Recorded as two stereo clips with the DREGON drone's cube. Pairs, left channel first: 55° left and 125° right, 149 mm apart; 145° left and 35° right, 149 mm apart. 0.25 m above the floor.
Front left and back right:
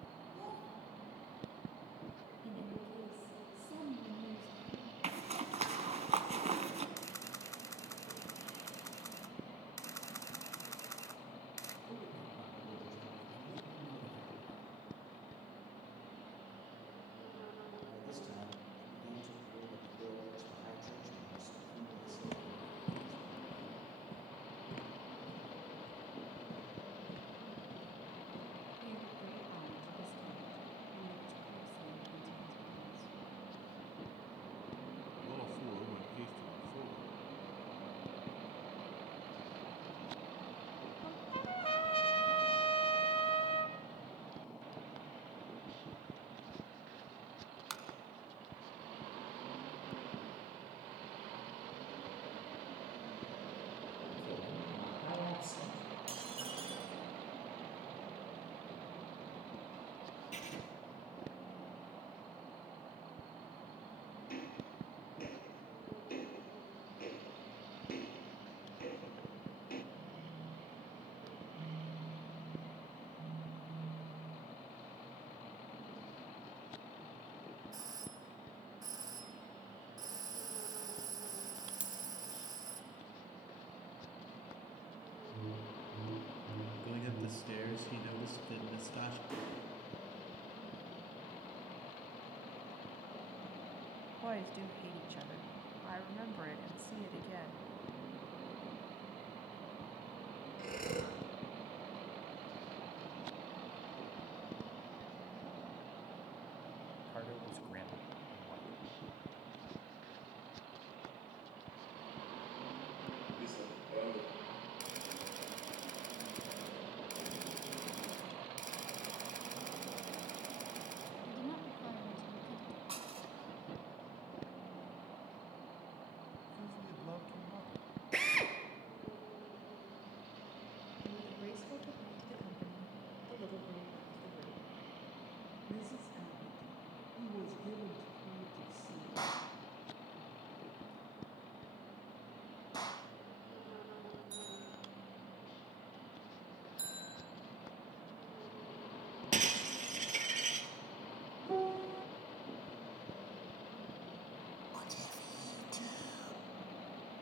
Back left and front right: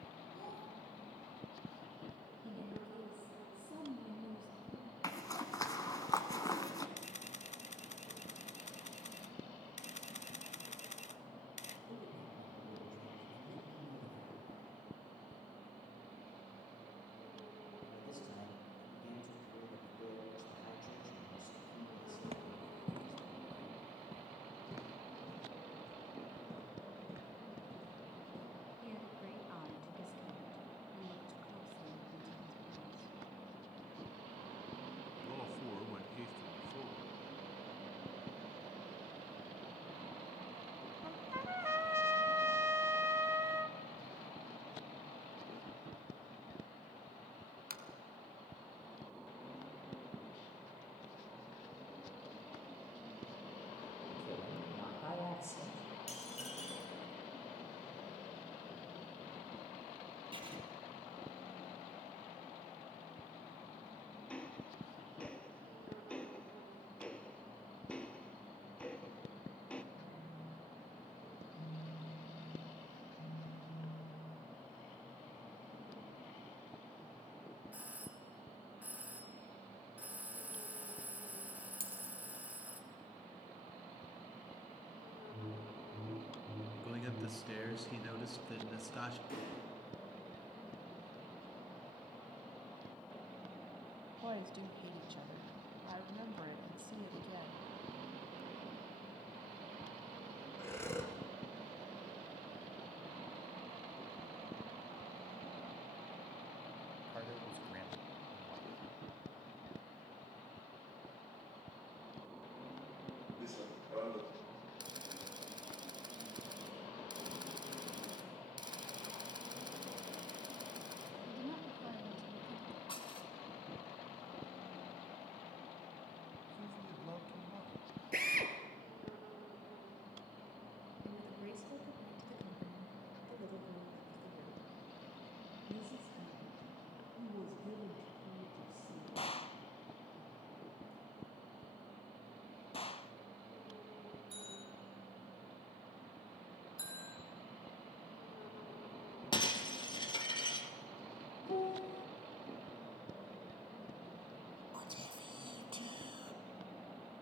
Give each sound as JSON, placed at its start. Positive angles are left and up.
{"t": 0.3, "sound": "a child speaking", "azimuth_deg": 160, "distance_m": 7.5}
{"t": 2.4, "sound": "a woman speaking", "azimuth_deg": -85, "distance_m": 2.5}
{"t": 5.0, "sound": "a zipper", "azimuth_deg": -155, "distance_m": 1.9}
{"t": 7.0, "sound": "a camera shutter", "azimuth_deg": 120, "distance_m": 0.8}
{"t": 11.9, "sound": "a man speaking", "azimuth_deg": -10, "distance_m": 9.5}
{"t": 17.9, "sound": "a man speaking", "azimuth_deg": 170, "distance_m": 8.0}
{"t": 22.2, "sound": "footsteps", "azimuth_deg": 10, "distance_m": 0.9}
{"t": 28.8, "sound": "a woman speaking", "azimuth_deg": 45, "distance_m": 2.0}
{"t": 35.2, "sound": "a man speaking", "azimuth_deg": -125, "distance_m": 1.7}
{"t": 41.0, "sound": "a trumpet", "azimuth_deg": 30, "distance_m": 1.2}
{"t": 47.7, "sound": "tapping", "azimuth_deg": -35, "distance_m": 1.4}
{"t": 54.2, "sound": "a man speaking", "azimuth_deg": 70, "distance_m": 5.5}
{"t": 56.1, "sound": "dishes clattering", "azimuth_deg": -175, "distance_m": 3.5}
{"t": 60.3, "sound": "writing", "azimuth_deg": 20, "distance_m": 3.0}
{"t": 64.3, "sound": "ticking", "azimuth_deg": 60, "distance_m": 1.0}
{"t": 69.9, "sound": "a phone buzzing", "azimuth_deg": -170, "distance_m": 7.0}
{"t": 71.6, "sound": "a phone buzzing", "azimuth_deg": 165, "distance_m": 2.5}
{"t": 77.7, "sound": "a doorbell", "azimuth_deg": -100, "distance_m": 1.8}
{"t": 81.8, "sound": "a dropped coin", "azimuth_deg": -45, "distance_m": 2.0}
{"t": 85.3, "sound": "a whoosh", "azimuth_deg": -90, "distance_m": 1.2}
{"t": 86.8, "sound": "a man speaking", "azimuth_deg": 55, "distance_m": 2.5}
{"t": 89.3, "sound": "a door slam", "azimuth_deg": 140, "distance_m": 9.5}
{"t": 94.2, "sound": "a woman speaking", "azimuth_deg": -55, "distance_m": 1.4}
{"t": 100.6, "sound": "breathing", "azimuth_deg": 70, "distance_m": 2.0}
{"t": 107.1, "sound": "a man speaking", "azimuth_deg": 15, "distance_m": 1.1}
{"t": 113.4, "sound": "running footsteps", "azimuth_deg": -105, "distance_m": 2.5}
{"t": 114.8, "sound": "a camera shutter", "azimuth_deg": -95, "distance_m": 1.5}
{"t": 121.3, "sound": "a woman speaking", "azimuth_deg": 10, "distance_m": 1.3}
{"t": 122.9, "sound": "dishes clattering", "azimuth_deg": -170, "distance_m": 1.5}
{"t": 126.5, "sound": "a man speaking", "azimuth_deg": -80, "distance_m": 1.7}
{"t": 128.1, "sound": "a drill", "azimuth_deg": -30, "distance_m": 2.0}
{"t": 131.1, "sound": "a woman speaking", "azimuth_deg": -30, "distance_m": 5.0}
{"t": 135.7, "sound": "a woman speaking", "azimuth_deg": -40, "distance_m": 2.5}
{"t": 139.2, "sound": "a gunshot", "azimuth_deg": 110, "distance_m": 0.6}
{"t": 144.3, "sound": "a bell", "azimuth_deg": -165, "distance_m": 10.0}
{"t": 146.8, "sound": "a bell", "azimuth_deg": 75, "distance_m": 4.0}
{"t": 149.3, "sound": "breaking glass", "azimuth_deg": -160, "distance_m": 1.9}
{"t": 151.5, "sound": "a piano", "azimuth_deg": 150, "distance_m": 0.7}
{"t": 154.7, "sound": "whispering", "azimuth_deg": 5, "distance_m": 1.4}